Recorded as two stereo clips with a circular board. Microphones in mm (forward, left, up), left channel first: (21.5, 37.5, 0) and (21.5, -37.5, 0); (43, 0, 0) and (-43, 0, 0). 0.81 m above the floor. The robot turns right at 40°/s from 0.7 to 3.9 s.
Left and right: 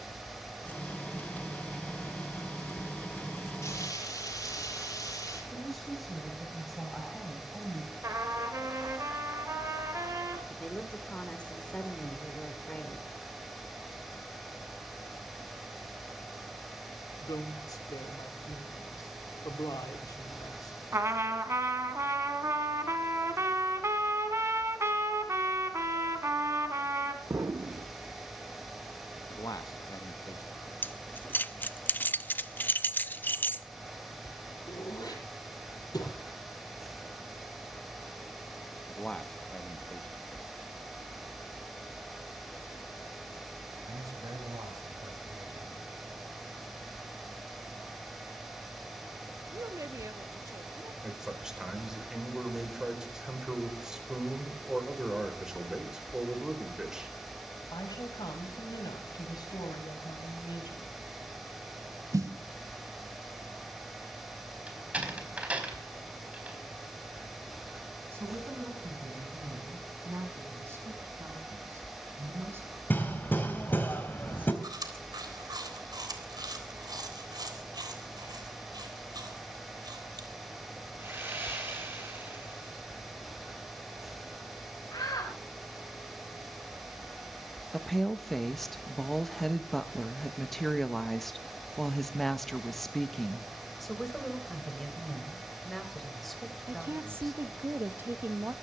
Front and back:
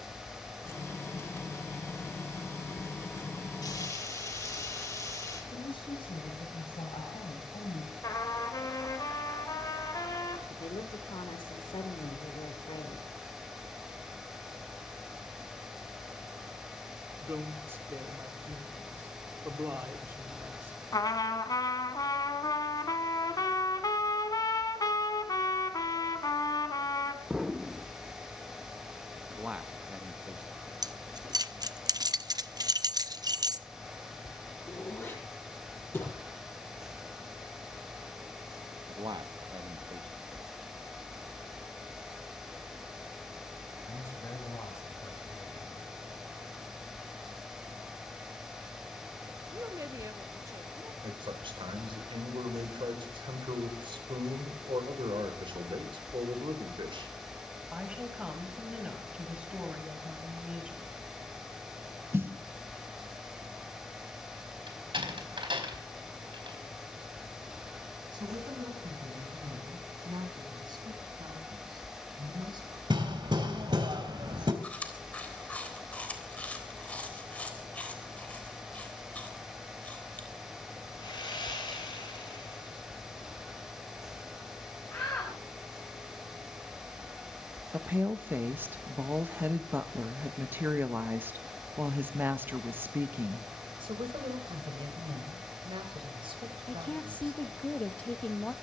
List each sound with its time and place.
3.6 s frying: 40° left, 9 m; by 5.4 s 50° left, 9 m
5.5 s a woman speaking: straight ahead, 4 m
8.0 s a trumpet: 45° right, 3.5 m
10.5 s a woman speaking: 15° left, 2 m
17.2 s a woman speaking: 120° left, 2.5 m
20.9 s a trumpet: 40° right, 2 m
27.3 s an explosion: 100° right, 0.5 m
29.3 s a man speaking: 105° left, 0.7 m
30.8 s keys jangling: 150° left, 0.7 m
34.7 s throat clearing: 65° left, 7.5 m
38.9 s a man speaking: 165° left, 0.6 m
43.9 s a man speaking: 55° right, 3.5 m
49.5 s a woman speaking: 130° right, 1.1 m
51.0 s a man speaking: 170° right, 4 m
57.7 s a woman speaking: 105° left, 6 m
62.1 s a snare drum: 120° right, 1.4 m
64.7 s a door slam: 160° right, 4.5 m
68.1 s a woman speaking: 145° right, 6 m
72.9 s hammering: 155° left, 3 m
74.6 s chewing: 75° right, 3.5 m
81.0 s sawing: 30° right, 9 m
84.9 s a shout: 55° left, 4.5 m
87.7 s a woman speaking: 170° left, 1.0 m
93.8 s a woman speaking: straight behind, 3 m
96.7 s a woman speaking: 65° right, 1.0 m